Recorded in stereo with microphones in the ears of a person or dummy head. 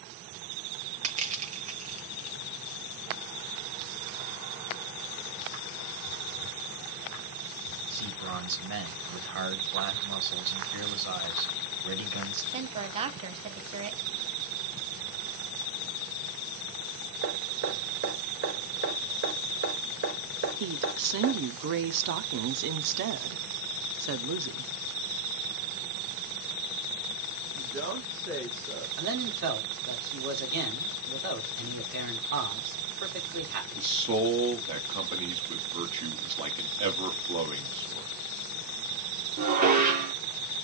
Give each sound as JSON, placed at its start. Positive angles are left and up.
{"t": 1.0, "sound": "crushing", "side_deg": -35, "distance_m": 0.6}
{"t": 7.9, "sound": "a man speaking", "side_deg": -75, "distance_m": 1.3}
{"t": 12.5, "sound": "a woman speaking", "side_deg": -35, "distance_m": 0.7}
{"t": 17.2, "sound": "dripping", "side_deg": -60, "distance_m": 4.5}
{"t": 20.6, "sound": "a woman speaking", "side_deg": -65, "distance_m": 0.5}
{"t": 27.6, "sound": "a woman speaking", "side_deg": -65, "distance_m": 1.8}
{"t": 29.0, "sound": "a man speaking", "side_deg": -50, "distance_m": 1.8}
{"t": 33.8, "sound": "a man speaking", "side_deg": -35, "distance_m": 1.2}
{"t": 39.4, "sound": "dishes clattering", "side_deg": -45, "distance_m": 1.8}